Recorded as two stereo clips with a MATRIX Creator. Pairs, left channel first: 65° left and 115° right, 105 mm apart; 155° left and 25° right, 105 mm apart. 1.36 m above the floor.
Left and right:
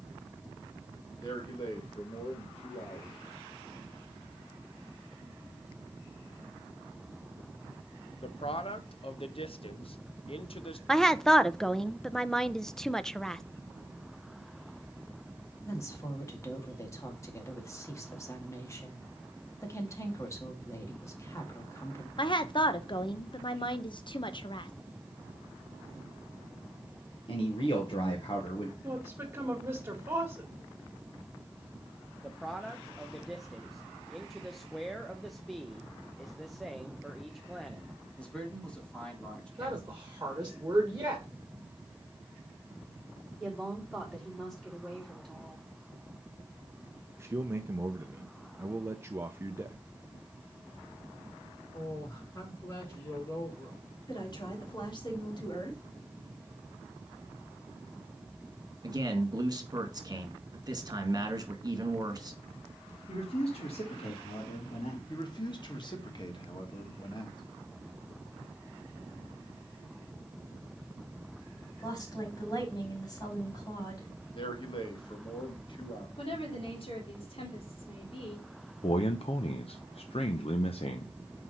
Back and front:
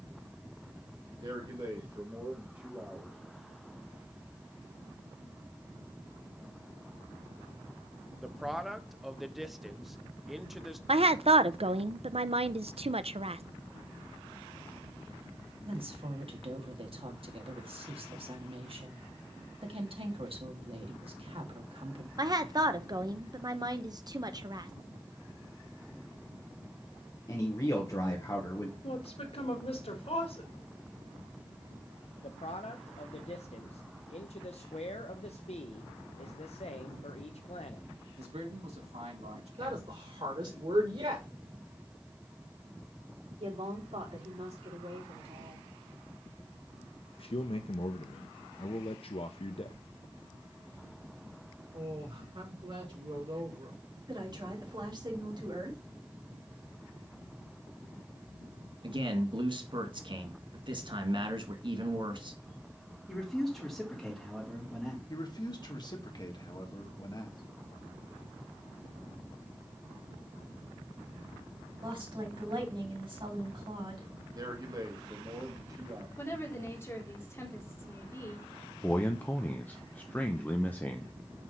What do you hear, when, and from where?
1.2 s a man speaking: 15° left, 2.5 m; by 3.2 s 70° left, 1.8 m
8.2 s a man speaking: 65° left, 0.9 m
10.9 s a woman speaking: 20° right, 0.6 m
15.7 s a woman speaking: 5° left, 2 m
22.2 s a woman speaking: 30° left, 0.8 m
27.3 s a man speaking: 100° left, 1.3 m
28.8 s a woman speaking: straight behind, 1.7 m
32.2 s a man speaking: 160° left, 0.7 m
38.2 s a man speaking: 15° right, 3 m
39.6 s a woman speaking: 45° right, 2 m
43.4 s a woman speaking: 20° right, 3.5 m
47.2 s a man speaking: straight behind, 0.6 m
51.7 s a man speaking: 5° left, 4 m
54.1 s a woman speaking: 25° left, 3 m
58.8 s a man speaking: 60° right, 1.9 m
63.1 s a man speaking: 75° left, 3 m
65.1 s a man speaking: 110° left, 1.9 m
71.8 s a woman speaking: 15° left, 5 m
74.3 s a man speaking: 30° left, 1.9 m
76.2 s a woman speaking: 90° left, 3 m
78.8 s a man speaking: 85° left, 0.7 m